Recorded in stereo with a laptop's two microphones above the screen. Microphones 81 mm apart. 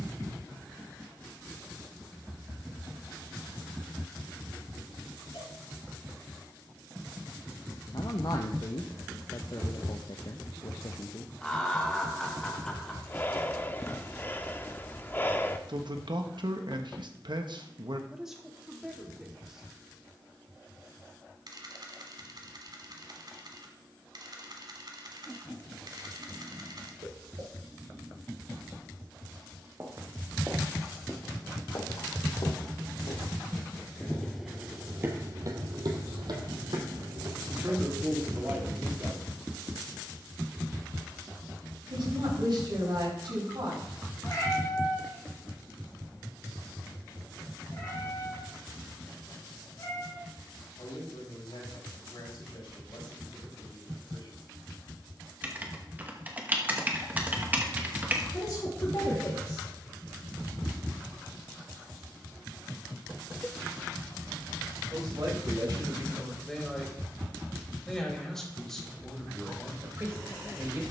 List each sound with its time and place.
5.3 s a cowbell: 55° left (ahead or behind), 5 m
7.9 s a man speaking: 55° left (ahead or behind), 0.7 m
11.4 s laughter: 10° left (ahead or behind), 1.2 m
13.0 s breathing: 25° left (ahead or behind), 0.7 m
15.7 s a man speaking: 65° right (ahead or behind), 1.1 m
18.1 s a woman speaking: 5° right (ahead or behind), 2.5 m
21.5 s a camera shutter: 60° right (ahead or behind), 1.5 m
27.0 s footsteps: 65° right (ahead or behind), 6 m; by 33.7 s 75° left (ahead or behind), 4 m
34.0 s running footsteps: 15° left (ahead or behind), 1.2 m; by 38.5 s 70° right (ahead or behind), 3.5 m
37.5 s a man speaking: 25° right (ahead or behind), 2.5 m
41.9 s a woman speaking: 75° right (ahead or behind), 5 m
44.2 s a cat meowing: 45° left (ahead or behind), 3 m
50.8 s a man speaking: 85° left, 5.5 m
55.4 s writing: 20° right (ahead or behind), 1.0 m
58.3 s a woman speaking: 45° left (ahead or behind), 1.7 m
63.4 s a cowbell: 15° left (ahead or behind), 0.5 m
64.9 s a man speaking: 50° right (ahead or behind), 4 m
66.4 s a man speaking: 5° left (ahead or behind), 4 m
69.8 s a man speaking: 35° right (ahead or behind), 3.5 m